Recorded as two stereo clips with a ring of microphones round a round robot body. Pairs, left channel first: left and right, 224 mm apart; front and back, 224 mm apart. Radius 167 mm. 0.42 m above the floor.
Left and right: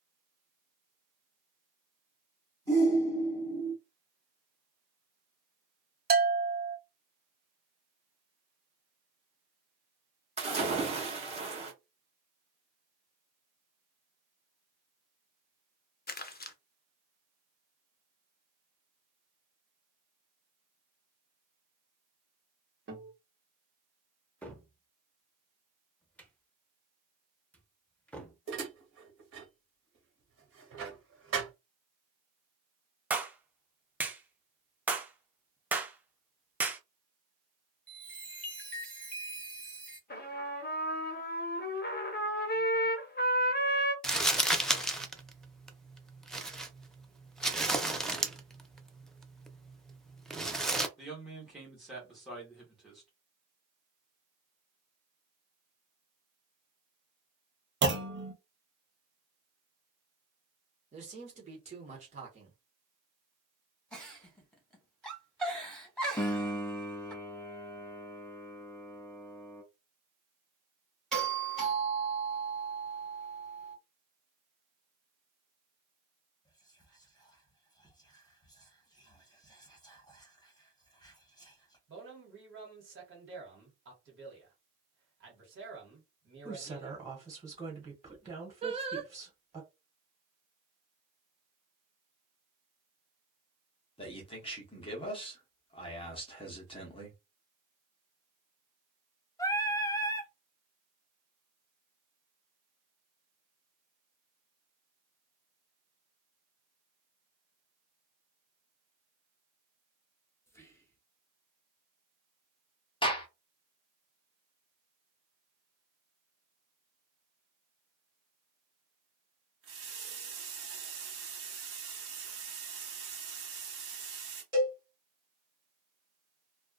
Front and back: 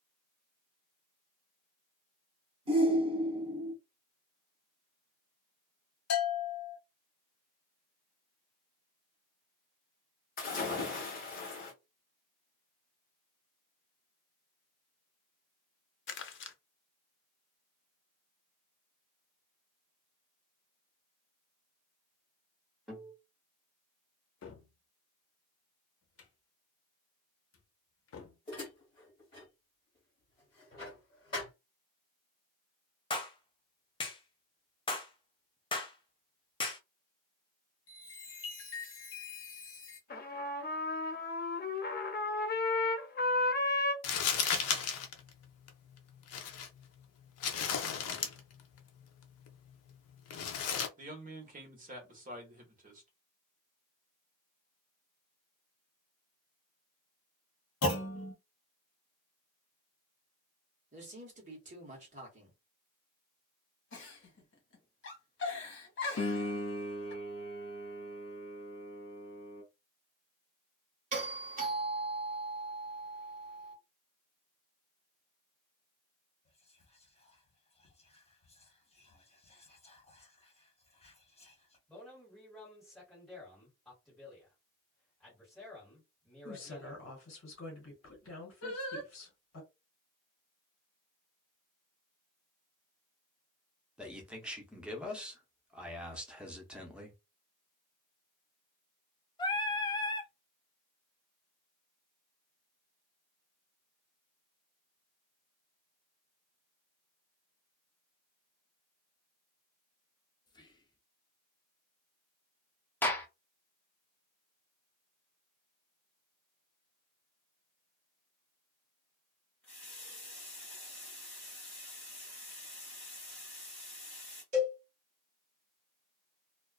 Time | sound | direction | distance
2.7 | a shout | 145° left | 0.8 m
6.1 | a bell | 35° right | 0.5 m
10.4 | a splash | 35° right | 1.0 m
16.1 | crumpling | 40° left | 0.6 m
22.9 | a guitar | 90° right | 1.4 m
24.4 | a cupboard door | 5° left | 0.7 m
28.5 | dishes clattering | 70° right | 1.3 m
33.1 | a clap | 15° right | 0.5 m
37.9 | a chime | 5° left | 1.0 m
40.1 | a trumpet | 45° left | 0.8 m
44.0 | crumpling | straight ahead | 0.6 m
51.0 | a man speaking | straight behind | 1.1 m
57.8 | a clunk | 45° right | 0.6 m
60.9 | a man speaking | 135° right | 1.0 m
63.9 | a giggle | 5° left | 1.1 m
66.2 | a piano | 10° left | 0.9 m
71.1 | a doorbell | straight behind | 1.8 m
76.5 | whispering | 35° left | 1.2 m
81.9 | a man speaking | 90° right | 1.7 m
86.5 | a woman speaking | 15° right | 1.5 m
88.6 | singing | 20° right | 0.7 m
94.0 | a man speaking | 100° left | 0.9 m
99.4 | singing | 35° left | 0.5 m
110.5 | whispering | 30° left | 0.8 m
113.0 | a gunshot | 70° left | 0.8 m
119.6 | a running tap | 85° right | 1.1 m
124.5 | a cowbell | 145° right | 1.6 m